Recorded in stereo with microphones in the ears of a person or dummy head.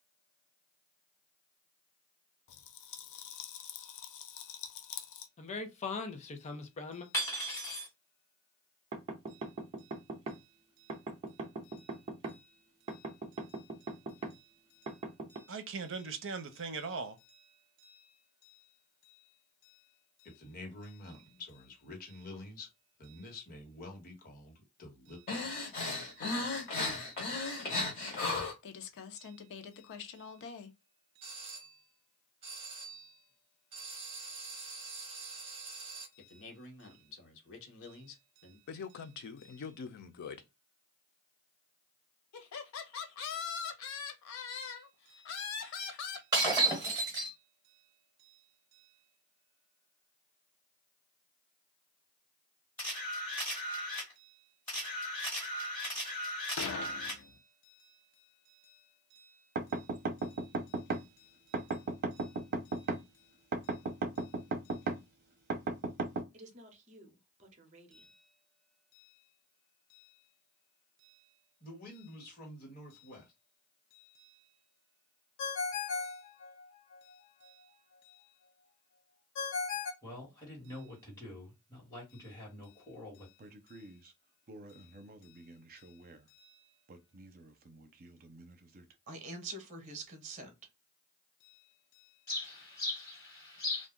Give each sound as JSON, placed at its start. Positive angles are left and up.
{"t": 2.5, "sound": "a pop", "side_deg": 65, "distance_m": 0.7}
{"t": 5.4, "sound": "a man speaking", "side_deg": 35, "distance_m": 0.7}
{"t": 7.1, "sound": "cutlery clinking", "side_deg": 15, "distance_m": 0.6}
{"t": 8.9, "sound": "knocking", "side_deg": -30, "distance_m": 0.5}
{"t": 15.5, "sound": "a man speaking", "side_deg": -60, "distance_m": 0.6}
{"t": 20.2, "sound": "a man speaking", "side_deg": 50, "distance_m": 1.4}
{"t": 25.3, "sound": "breathing", "side_deg": 30, "distance_m": 1.1}
{"t": 28.6, "sound": "a woman speaking", "side_deg": 65, "distance_m": 0.7}
{"t": 31.2, "sound": "a doorbell", "side_deg": -30, "distance_m": 1.1}
{"t": 36.2, "sound": "a man speaking", "side_deg": 70, "distance_m": 1.0}
{"t": 38.7, "sound": "a man speaking", "side_deg": 55, "distance_m": 0.5}
{"t": 42.3, "sound": "laughter", "side_deg": 80, "distance_m": 0.9}
{"t": 46.3, "sound": "breaking glass", "side_deg": -20, "distance_m": 1.4}
{"t": 52.8, "sound": "a camera shutter", "side_deg": 10, "distance_m": 1.7}
{"t": 56.6, "sound": "dishes clattering", "side_deg": 65, "distance_m": 0.7}
{"t": 59.5, "sound": "knocking", "side_deg": -50, "distance_m": 0.5}
{"t": 66.3, "sound": "a woman speaking", "side_deg": -40, "distance_m": 0.9}
{"t": 71.6, "sound": "a man speaking", "side_deg": 45, "distance_m": 1.4}
{"t": 75.4, "sound": "a ringtone", "side_deg": 60, "distance_m": 0.7}
{"t": 80.0, "sound": "a man speaking", "side_deg": 15, "distance_m": 1.5}
{"t": 83.4, "sound": "a man speaking", "side_deg": -45, "distance_m": 0.6}
{"t": 89.1, "sound": "a woman speaking", "side_deg": -40, "distance_m": 1.2}
{"t": 92.3, "sound": "a bird", "side_deg": 20, "distance_m": 1.7}